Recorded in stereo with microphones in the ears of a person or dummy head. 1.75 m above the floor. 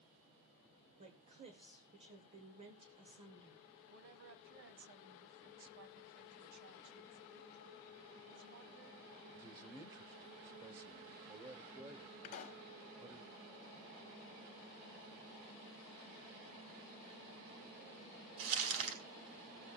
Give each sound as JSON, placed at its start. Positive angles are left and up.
{"t": 1.0, "sound": "a woman speaking", "side_deg": -35, "distance_m": 1.8}
{"t": 3.9, "sound": "a woman speaking", "side_deg": -70, "distance_m": 1.7}
{"t": 9.3, "sound": "a man speaking", "side_deg": -15, "distance_m": 0.9}
{"t": 12.2, "sound": "a pop", "side_deg": 45, "distance_m": 1.4}
{"t": 18.4, "sound": "crumpling", "side_deg": -50, "distance_m": 3.0}